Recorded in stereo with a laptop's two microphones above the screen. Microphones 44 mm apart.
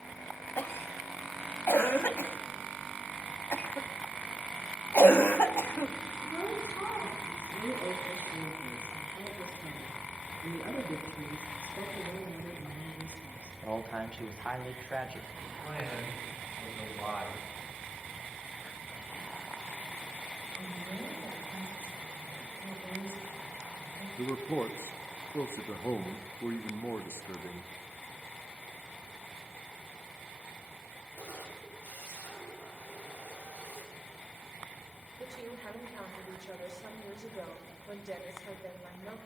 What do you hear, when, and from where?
0.6 s a cough: 55° left (ahead or behind), 0.9 m
6.2 s a woman speaking: 70° left (ahead or behind), 3.5 m
7.5 s a woman speaking: 55° left (ahead or behind), 1.9 m
13.6 s a man speaking: 25° right (ahead or behind), 0.8 m
15.4 s a man speaking: 10° left (ahead or behind), 8 m
20.6 s a woman speaking: 85° left, 5 m
24.2 s a man speaking: 60° left (ahead or behind), 0.5 m
31.2 s a camera shutter: 50° left (ahead or behind), 3.5 m
35.2 s a woman speaking: 10° left (ahead or behind), 3 m